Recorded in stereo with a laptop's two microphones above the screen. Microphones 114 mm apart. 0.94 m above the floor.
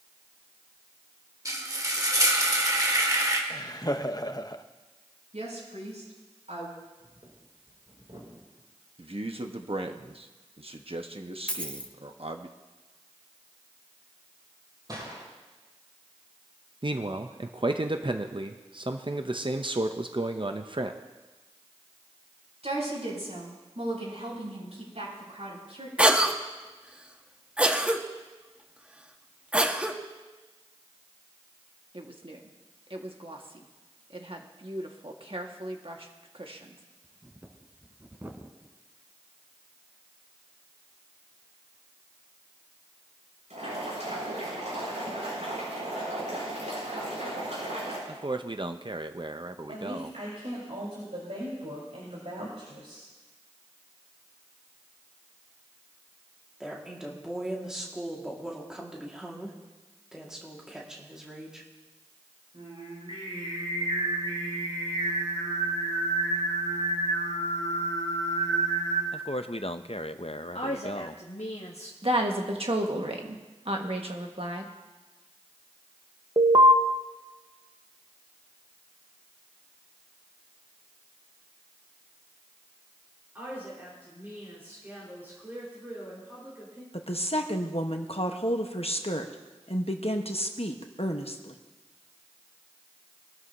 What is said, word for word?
Yes, priest. I... The views of the Brantons in suggesting this scheme are obvious. Meanwhile, and quite independently, something of the same sort was going on in France. Darcy did so, Mulligan helping him keep back the crowd of curious. It was new. It was glossy. It had beautiful, carefully brushed cushions. Of course, we don't carry it wherever we I go. Mean, I can't alter the bank book and the balusters. There ain't a boy in the school but what'll come to be hung, danced old Ketch in his rage. Of course, we don't carry it wherever I we go. That, to me is... that is a betrothal ring, Aunt Rachel replied. Isaac acted mean and scandalous clear through in public opinion. But the second woman caught hold of her skirt and began to speak earnestly.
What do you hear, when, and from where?
1.4 s frying: 30° right (ahead or behind), 1.4 m
3.5 s laughter: 35° left (ahead or behind), 0.9 m
5.3 s a woman speaking: 80° right, 7.5 m
6.8 s breathing: 50° right (ahead or behind), 3 m
9.0 s a man speaking: 55° right (ahead or behind), 1.2 m
11.5 s a dropped coin: 10° left (ahead or behind), 0.8 m
14.9 s a gunshot: 35° right (ahead or behind), 5 m
16.8 s a man speaking: 45° right (ahead or behind), 0.6 m
22.6 s a woman speaking: 70° right (ahead or behind), 6.5 m
26.0 s a cough: 10° right (ahead or behind), 1.5 m
31.9 s a woman speaking: 50° right (ahead or behind), 1.7 m
37.0 s breathing: 20° right (ahead or behind), 1.6 m
43.5 s boiling: 85° right, 7 m
48.1 s a man speaking: 45° right (ahead or behind), 0.7 m
49.7 s a woman speaking: 85° right, 4.5 m
56.6 s a woman speaking: 5° right (ahead or behind), 1.9 m
62.5 s singing: 55° right (ahead or behind), 5 m
69.1 s a man speaking: 60° left (ahead or behind), 0.5 m
70.5 s a woman speaking: 70° left (ahead or behind), 1.4 m
72.0 s a woman speaking: 55° right (ahead or behind), 1.5 m
76.4 s an alarm: 35° right (ahead or behind), 1.1 m
83.3 s a woman speaking: 20° right (ahead or behind), 4 m
86.9 s a woman speaking: 60° left (ahead or behind), 1.1 m